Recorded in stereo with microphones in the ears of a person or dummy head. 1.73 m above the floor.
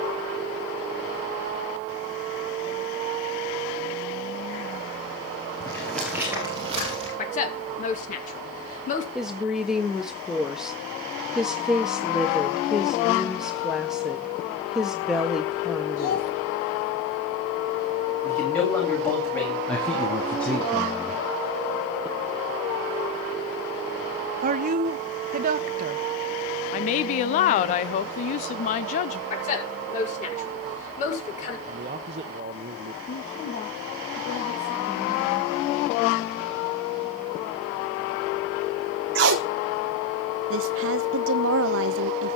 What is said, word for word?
What's up? Most natural. Most. His breathing was hoarse, his face livid, his limbs flaccid, his belly pounded. We can no longer both reign. I think you were fatigued, Mary. Are you a doctor? I may be allowed, I hope, the use of my judgment. What's up? Most natural. Most become. On the opposite wall, this has a demoralizing effect.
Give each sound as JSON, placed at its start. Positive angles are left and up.
{"t": 5.6, "sound": "footsteps", "side_deg": 15, "distance_m": 2.0}
{"t": 7.2, "sound": "a woman speaking", "side_deg": 45, "distance_m": 2.5}
{"t": 9.2, "sound": "a woman speaking", "side_deg": 0, "distance_m": 1.5}
{"t": 16.0, "sound": "a child speaking", "side_deg": 80, "distance_m": 4.0}
{"t": 18.2, "sound": "a man speaking", "side_deg": 5, "distance_m": 8.5}
{"t": 19.7, "sound": "a man speaking", "side_deg": 5, "distance_m": 2.0}
{"t": 24.4, "sound": "a woman speaking", "side_deg": -45, "distance_m": 0.5}
{"t": 26.7, "sound": "a woman speaking", "side_deg": 35, "distance_m": 0.7}
{"t": 29.3, "sound": "a woman speaking", "side_deg": 45, "distance_m": 5.5}
{"t": 31.7, "sound": "a man speaking", "side_deg": -45, "distance_m": 0.9}
{"t": 33.1, "sound": "a woman speaking", "side_deg": 35, "distance_m": 3.0}
{"t": 39.1, "sound": "tape being pulled", "side_deg": -55, "distance_m": 1.1}
{"t": 40.5, "sound": "a woman speaking", "side_deg": -75, "distance_m": 0.8}